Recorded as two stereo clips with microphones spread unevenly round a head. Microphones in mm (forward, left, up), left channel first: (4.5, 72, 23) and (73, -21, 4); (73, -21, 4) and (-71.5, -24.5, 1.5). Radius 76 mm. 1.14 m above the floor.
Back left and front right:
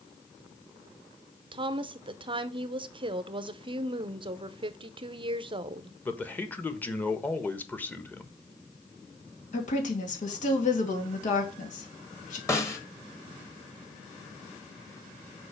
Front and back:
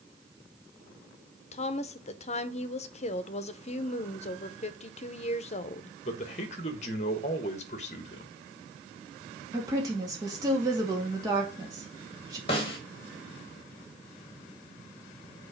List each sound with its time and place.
1.5 s a woman speaking: 30° right, 0.7 m
6.0 s a man speaking: 50° left, 1.4 m
9.5 s a woman speaking: 115° left, 2.5 m
12.5 s a snare drum: 60° left, 2.5 m